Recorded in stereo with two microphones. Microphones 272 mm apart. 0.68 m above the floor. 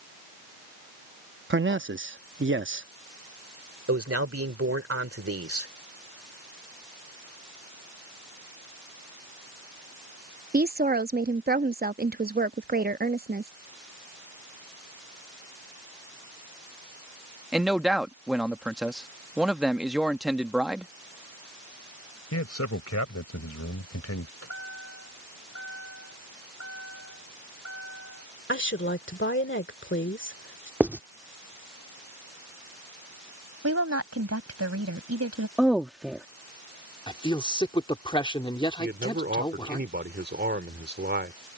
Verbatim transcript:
Parnassus, yes. It was now being borne onto these. These sorrows made him throw himself into his work with greater earnestness. And no doubt, went on the princess, one of them is your intended bride? He had several cabinets in his room containing... I should like to buy an egg, please. We will not conduct the reader either to the... Oh, there. I feel sick with depression, and yet I can't tell what I... He had never offered anybody his arm in his life.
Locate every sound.
1.5 s a man speaking: 45° right (ahead or behind)
3.9 s a man speaking: 55° right (ahead or behind)
10.5 s a woman speaking: 35° right (ahead or behind)
17.5 s a man speaking: 5° right (ahead or behind)
22.3 s a man speaking: 70° left (ahead or behind)
24.4 s a chime: 65° left (ahead or behind)
28.5 s a woman speaking: 45° left (ahead or behind)
30.8 s writing: 5° right (ahead or behind)
33.6 s a woman speaking: 65° right (ahead or behind)
35.6 s a woman speaking: centre (ahead or behind)
37.1 s a man speaking: 20° left (ahead or behind)
38.8 s a man speaking: 40° right (ahead or behind)